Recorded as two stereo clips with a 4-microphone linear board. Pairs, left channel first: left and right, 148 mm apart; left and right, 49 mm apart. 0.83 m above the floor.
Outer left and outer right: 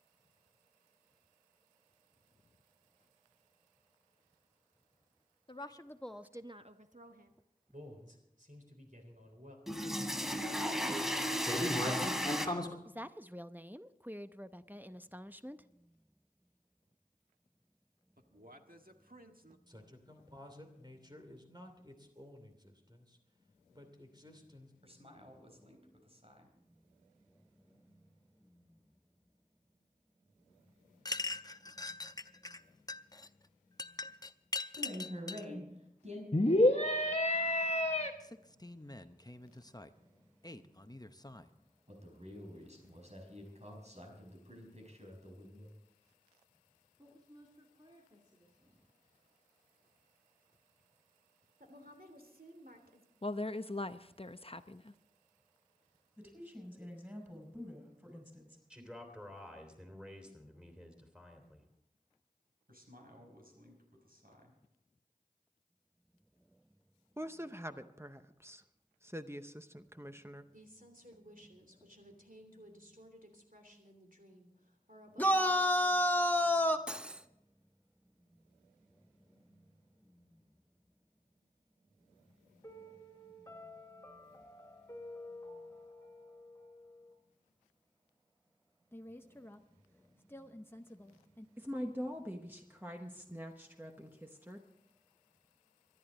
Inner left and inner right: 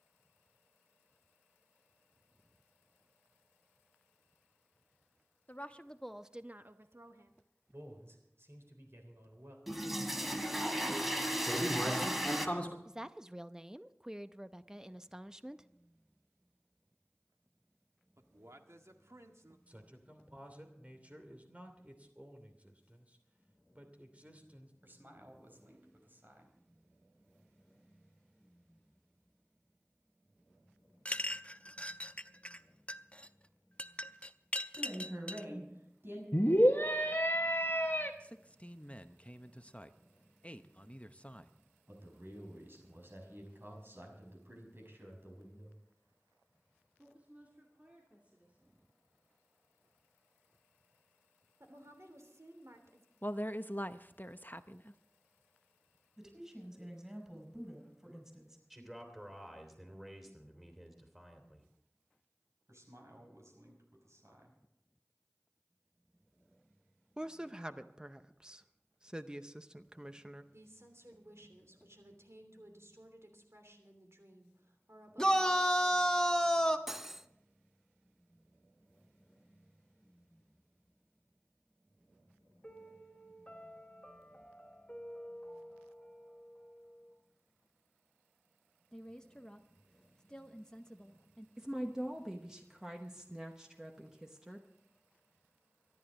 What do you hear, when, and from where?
5.5 s a woman speaking: 35° left (ahead or behind), 1.1 m; by 7.3 s 70° right (ahead or behind), 1.3 m
7.7 s a man speaking: 60° right (ahead or behind), 4 m
9.7 s a toilet flushing: 5° right (ahead or behind), 1.7 m
11.5 s a man speaking: 25° left (ahead or behind), 2.5 m
12.8 s a woman speaking: 10° right (ahead or behind), 0.6 m
18.2 s a man speaking: 75° right (ahead or behind), 1.6 m
19.7 s a man speaking: 30° right (ahead or behind), 2.5 m
24.8 s a man speaking: 40° right (ahead or behind), 3.5 m
31.1 s a clink: 25° left (ahead or behind), 0.5 m
34.7 s a woman speaking: 50° right (ahead or behind), 6 m
36.3 s a scream: 45° left (ahead or behind), 0.9 m
38.2 s a man speaking: 25° left (ahead or behind), 0.8 m
41.9 s a man speaking: 50° right (ahead or behind), 5 m
47.0 s a woman speaking: 30° right (ahead or behind), 2.5 m
51.6 s a woman speaking: 75° right (ahead or behind), 2.5 m
53.2 s a woman speaking: 40° left (ahead or behind), 0.6 m
56.2 s a woman speaking: 15° right (ahead or behind), 5.5 m
58.7 s a man speaking: 5° right (ahead or behind), 3 m
62.7 s a man speaking: 85° right, 5 m
67.2 s a woman speaking: 15° right (ahead or behind), 0.7 m
70.5 s a woman speaking: 70° right (ahead or behind), 3 m
75.2 s a shout: 10° left (ahead or behind), 0.8 m
76.9 s cutlery clinking: 5° right (ahead or behind), 0.6 m
82.6 s a piano: 20° left (ahead or behind), 2 m
88.9 s a woman speaking: 15° left (ahead or behind), 0.8 m
91.6 s a woman speaking: 15° right (ahead or behind), 1.1 m